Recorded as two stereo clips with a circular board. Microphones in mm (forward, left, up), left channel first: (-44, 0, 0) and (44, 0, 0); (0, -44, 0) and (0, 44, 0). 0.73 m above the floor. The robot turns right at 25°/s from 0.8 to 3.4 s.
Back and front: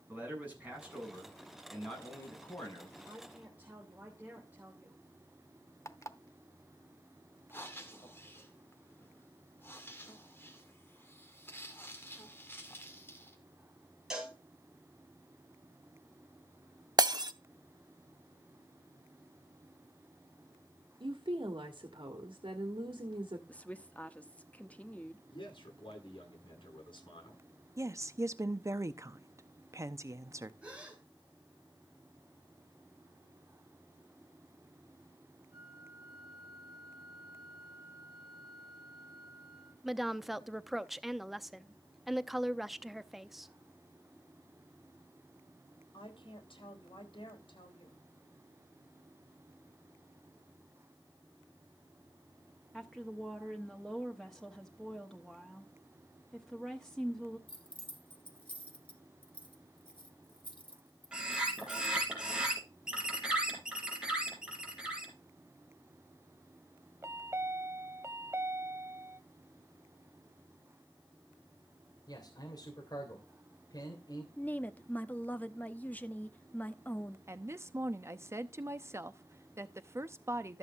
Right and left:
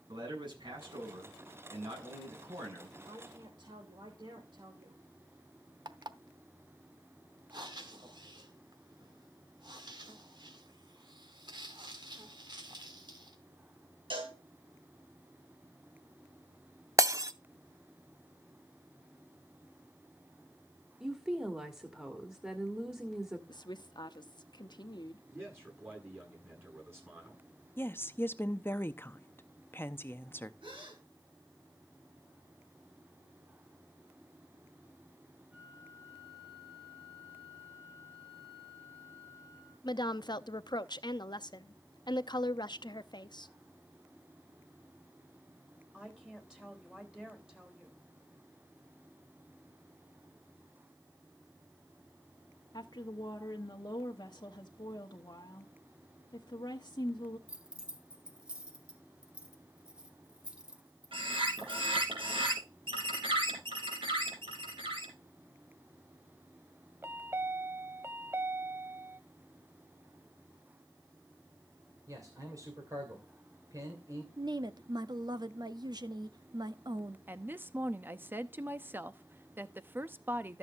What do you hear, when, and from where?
0.1 s a man speaking: 70° left, 6.5 m; by 3.0 s 125° left, 6.5 m
3.0 s a woman speaking: 60° left, 3.5 m; by 5.0 s 65° left, 3.5 m
5.8 s an alarm clock: 125° left, 0.9 m
7.5 s breathing: 115° left, 2.0 m
14.1 s a cowbell: 85° left, 3.5 m
17.0 s breaking glass: 40° left, 0.7 m
21.0 s a woman speaking: 15° left, 1.7 m
23.5 s a woman speaking: 110° right, 1.0 m
25.3 s a man speaking: 155° left, 9.5 m
27.8 s a woman speaking: 35° right, 0.7 m
30.6 s a gasp: 75° left, 4.5 m
35.5 s a flute: 175° left, 3 m
39.8 s a woman speaking: 90° right, 0.6 m
45.9 s a woman speaking: 175° left, 3.5 m
52.7 s a woman speaking: 95° right, 1.0 m
57.5 s keys jangling: 170° left, 1.6 m
61.1 s a bird: 80° left, 4 m
67.0 s a chime: 45° left, 0.7 m
72.1 s a man speaking: 140° left, 2.5 m
74.4 s a woman speaking: 110° left, 0.8 m
77.3 s a woman speaking: 40° left, 0.7 m